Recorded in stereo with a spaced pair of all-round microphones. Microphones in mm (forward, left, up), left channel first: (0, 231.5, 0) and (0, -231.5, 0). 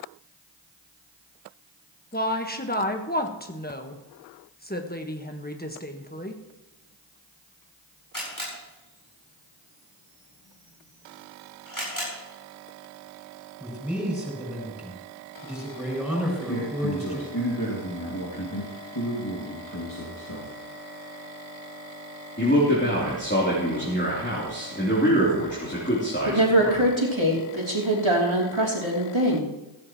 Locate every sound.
2.1 s a woman speaking: 20° left (ahead or behind), 1.4 m
8.1 s a camera shutter: 45° left (ahead or behind), 8 m
13.6 s a man speaking: 5° right (ahead or behind), 7.5 m
16.2 s a man speaking: 45° left (ahead or behind), 2.5 m
22.4 s a man speaking: 25° left (ahead or behind), 3.5 m
26.2 s a woman speaking: 85° right, 3.5 m